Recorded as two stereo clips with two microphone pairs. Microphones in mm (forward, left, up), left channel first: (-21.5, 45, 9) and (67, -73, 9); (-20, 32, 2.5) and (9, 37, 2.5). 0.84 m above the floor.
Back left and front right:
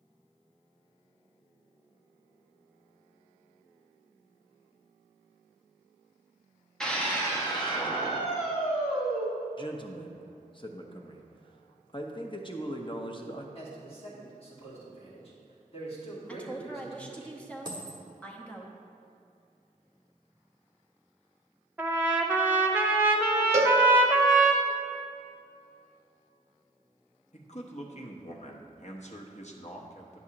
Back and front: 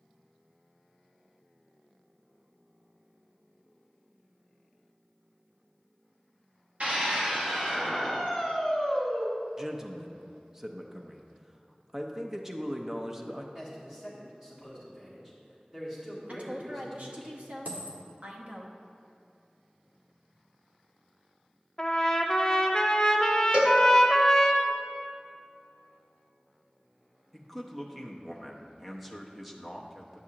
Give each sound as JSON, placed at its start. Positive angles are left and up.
{"t": 6.8, "sound": "a scream", "azimuth_deg": 40, "distance_m": 1.4}
{"t": 9.6, "sound": "a man speaking", "azimuth_deg": 80, "distance_m": 0.6}
{"t": 13.6, "sound": "a man speaking", "azimuth_deg": 80, "distance_m": 2.0}
{"t": 16.3, "sound": "a woman speaking", "azimuth_deg": 45, "distance_m": 1.0}
{"t": 17.6, "sound": "a dropped coin", "azimuth_deg": 5, "distance_m": 1.1}
{"t": 21.8, "sound": "a trumpet", "azimuth_deg": -120, "distance_m": 0.6}
{"t": 23.5, "sound": "a cowbell", "azimuth_deg": -10, "distance_m": 0.8}
{"t": 27.3, "sound": "a man speaking", "azimuth_deg": 90, "distance_m": 0.8}